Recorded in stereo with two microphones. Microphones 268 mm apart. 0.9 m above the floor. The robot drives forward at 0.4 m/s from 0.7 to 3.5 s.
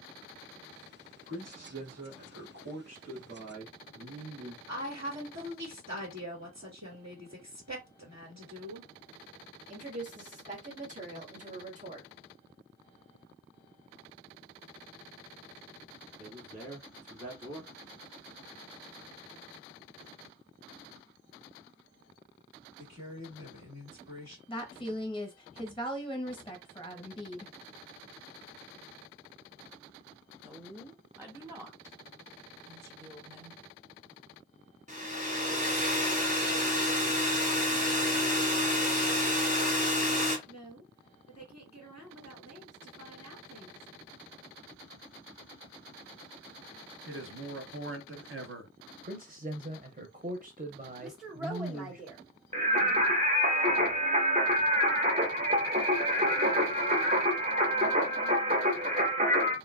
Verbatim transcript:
Princess Zenza and her court stood by, leaning. I haven't the least idea what such young ladies expect a man to do. Introduce the suspected material into a retort. They look there, through that door. They carry in them an inspiration. That feeling is his value and respect for Adam Bede. No, I do not. Answered the old man. No, but they can't get around without legs to find out things. It is more abhorrent than ever. Princess Zenza and her court stood by. Mister Rowan, my dear.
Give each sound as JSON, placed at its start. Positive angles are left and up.
{"t": 1.3, "sound": "a man speaking", "side_deg": -70, "distance_m": 1.6}
{"t": 4.7, "sound": "a woman speaking", "side_deg": -80, "distance_m": 2.0}
{"t": 9.7, "sound": "a woman speaking", "side_deg": -30, "distance_m": 1.6}
{"t": 16.2, "sound": "a man speaking", "side_deg": -65, "distance_m": 1.8}
{"t": 22.8, "sound": "a woman speaking", "side_deg": -75, "distance_m": 2.0}
{"t": 24.5, "sound": "a woman speaking", "side_deg": 20, "distance_m": 0.8}
{"t": 30.4, "sound": "a woman speaking", "side_deg": -10, "distance_m": 1.0}
{"t": 34.9, "sound": "a hair dryer", "side_deg": -30, "distance_m": 1.3}
{"t": 40.5, "sound": "a woman speaking", "side_deg": -70, "distance_m": 2.0}
{"t": 47.1, "sound": "a man speaking", "side_deg": -50, "distance_m": 0.7}
{"t": 49.0, "sound": "a man speaking", "side_deg": -35, "distance_m": 0.5}
{"t": 51.0, "sound": "a woman speaking", "side_deg": 0, "distance_m": 1.6}
{"t": 52.5, "sound": "singing", "side_deg": -30, "distance_m": 0.8}